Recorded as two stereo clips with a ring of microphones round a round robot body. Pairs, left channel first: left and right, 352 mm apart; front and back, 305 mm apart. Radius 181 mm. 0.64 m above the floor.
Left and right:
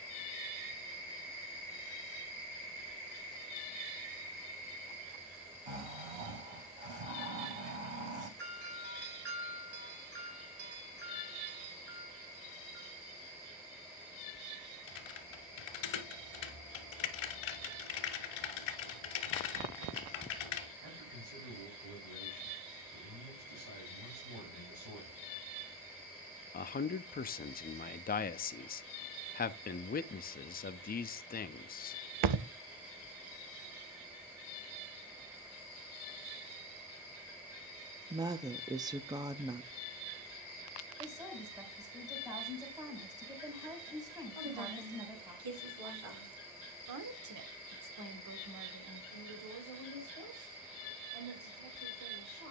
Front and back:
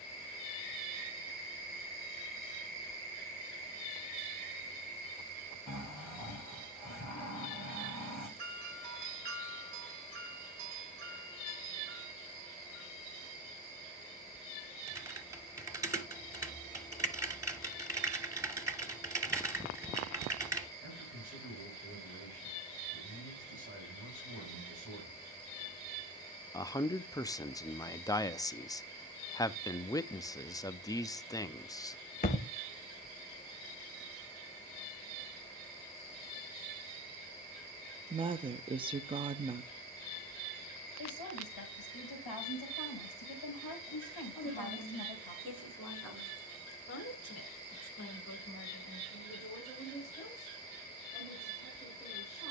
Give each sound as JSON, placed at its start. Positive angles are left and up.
{"t": 5.7, "sound": "snoring", "azimuth_deg": -80, "distance_m": 7.5}
{"t": 8.4, "sound": "a doorbell", "azimuth_deg": -150, "distance_m": 3.0}
{"t": 14.9, "sound": "typing on a keyboard", "azimuth_deg": 100, "distance_m": 2.0}
{"t": 20.8, "sound": "a man speaking", "azimuth_deg": -125, "distance_m": 4.5}
{"t": 26.5, "sound": "a man speaking", "azimuth_deg": 65, "distance_m": 0.5}
{"t": 32.2, "sound": "a thud", "azimuth_deg": -70, "distance_m": 0.6}
{"t": 38.1, "sound": "a woman speaking", "azimuth_deg": -150, "distance_m": 0.6}
{"t": 41.0, "sound": "a woman speaking", "azimuth_deg": -10, "distance_m": 4.5}
{"t": 44.4, "sound": "a woman speaking", "azimuth_deg": -85, "distance_m": 8.0}
{"t": 46.9, "sound": "a woman speaking", "azimuth_deg": -55, "distance_m": 1.9}
{"t": 49.1, "sound": "a woman speaking", "azimuth_deg": -80, "distance_m": 3.0}